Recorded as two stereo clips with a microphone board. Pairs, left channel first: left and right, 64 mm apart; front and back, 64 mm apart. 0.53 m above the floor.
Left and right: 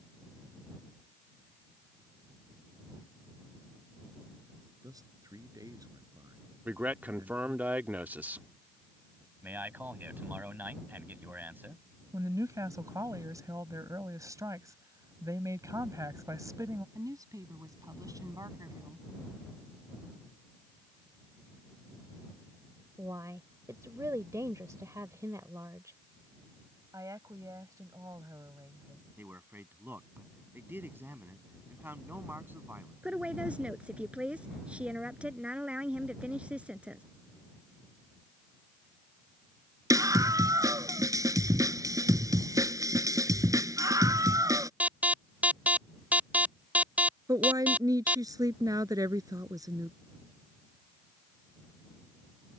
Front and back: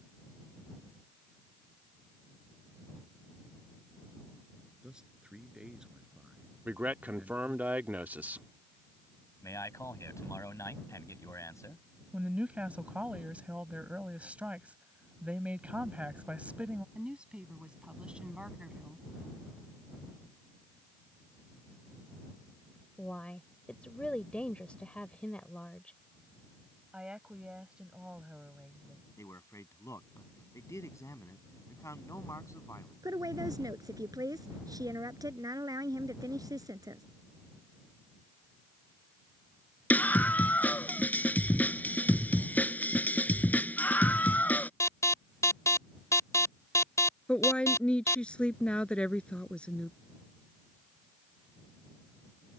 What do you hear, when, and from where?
4.8 s a man speaking: 100° right
6.7 s a man speaking: 135° right
9.4 s a man speaking: 35° right
12.1 s a woman speaking: 110° right
16.9 s a woman speaking: 105° right
23.0 s a woman speaking: 70° right
26.9 s a woman speaking: 105° right
29.2 s a man speaking: 35° right
33.0 s a woman speaking: 160° right
39.9 s a scream: 65° right
44.8 s an alarm: 30° right
47.3 s a woman speaking: 75° right